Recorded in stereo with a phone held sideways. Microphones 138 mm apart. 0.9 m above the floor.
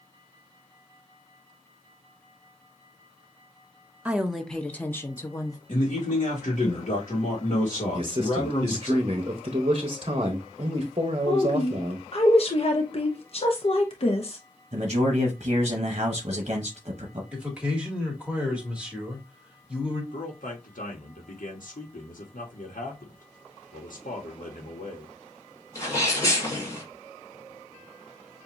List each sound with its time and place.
4.0 s a woman speaking: 10° right (ahead or behind), 0.7 m; by 5.6 s 25° left (ahead or behind), 1.3 m
5.7 s a man speaking: 55° left (ahead or behind), 1.5 m
7.9 s a man speaking: 40° right (ahead or behind), 1.0 m
11.3 s a woman speaking: 45° left (ahead or behind), 0.9 m
14.7 s a man speaking: 50° right (ahead or behind), 1.0 m
17.3 s a man speaking: 10° right (ahead or behind), 2.5 m
20.1 s a man speaking: 75° left (ahead or behind), 1.2 m
25.8 s a sneeze: 25° left (ahead or behind), 4 m